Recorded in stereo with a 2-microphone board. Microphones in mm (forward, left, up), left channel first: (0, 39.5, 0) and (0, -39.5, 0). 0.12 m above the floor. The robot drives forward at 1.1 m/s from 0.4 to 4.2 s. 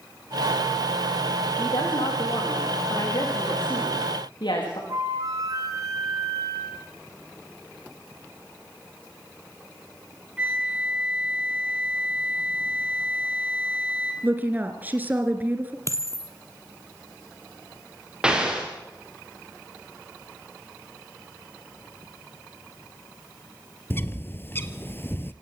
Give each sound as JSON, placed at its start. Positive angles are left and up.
{"t": 1.6, "sound": "a woman speaking", "side_deg": 80, "distance_m": 7.5}
{"t": 4.9, "sound": "a flute", "side_deg": -50, "distance_m": 3.5}
{"t": 10.4, "sound": "a flute", "side_deg": -15, "distance_m": 5.5}
{"t": 14.2, "sound": "a woman speaking", "side_deg": -25, "distance_m": 1.5}
{"t": 15.9, "sound": "a dropped coin", "side_deg": -40, "distance_m": 1.5}
{"t": 18.2, "sound": "an explosion", "side_deg": -10, "distance_m": 5.5}
{"t": 23.9, "sound": "a bird", "side_deg": 30, "distance_m": 1.0}